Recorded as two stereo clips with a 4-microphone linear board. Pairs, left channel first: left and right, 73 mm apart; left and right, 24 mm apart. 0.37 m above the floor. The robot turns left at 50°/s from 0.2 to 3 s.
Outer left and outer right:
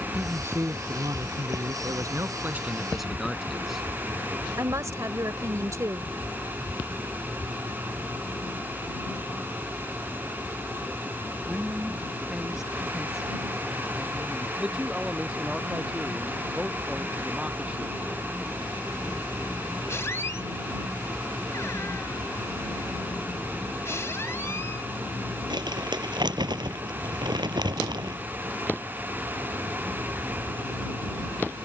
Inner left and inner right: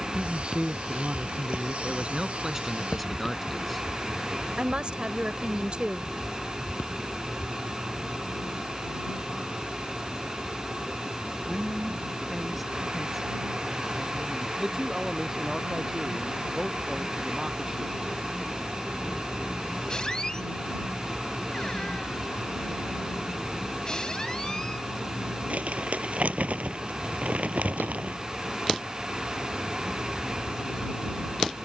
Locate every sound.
0.1 s a man speaking: 25° right; by 1.7 s 100° right
1.8 s a man speaking: 120° right; by 3.9 s straight behind
4.6 s a woman speaking: 45° right (ahead or behind)
11.5 s a woman speaking: 5° right (ahead or behind)
14.6 s a man speaking: 15° right (ahead or behind)
19.9 s a squeak: 40° left (ahead or behind)
25.5 s crumpling: 80° right